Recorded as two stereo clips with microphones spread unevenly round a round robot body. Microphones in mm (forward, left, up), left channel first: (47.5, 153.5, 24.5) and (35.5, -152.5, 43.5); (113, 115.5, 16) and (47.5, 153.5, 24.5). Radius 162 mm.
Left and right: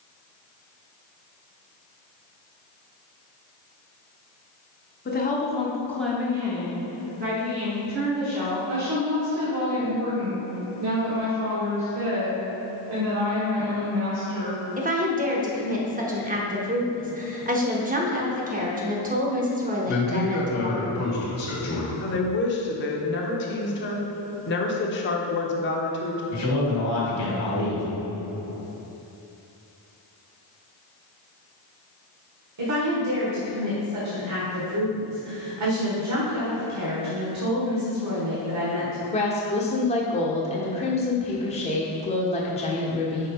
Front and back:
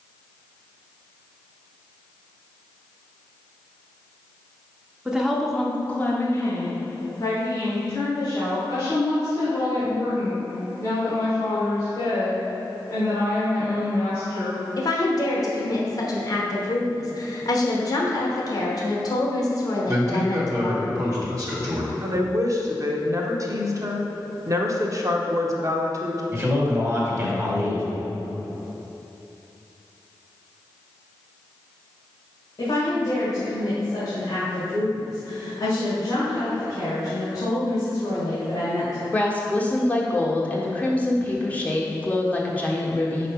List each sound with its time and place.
5.0 s a woman speaking: 70° left, 1.1 m; by 8.6 s 45° right, 2.5 m
8.7 s a woman speaking: 75° right, 1.5 m
14.8 s a woman speaking: 30° right, 1.2 m
19.9 s a man speaking: 120° left, 1.2 m
22.0 s a woman speaking: 115° left, 0.9 m
26.3 s a man speaking: 95° left, 1.9 m
32.6 s a woman speaking: 65° right, 1.5 m
39.1 s a woman speaking: 30° left, 1.4 m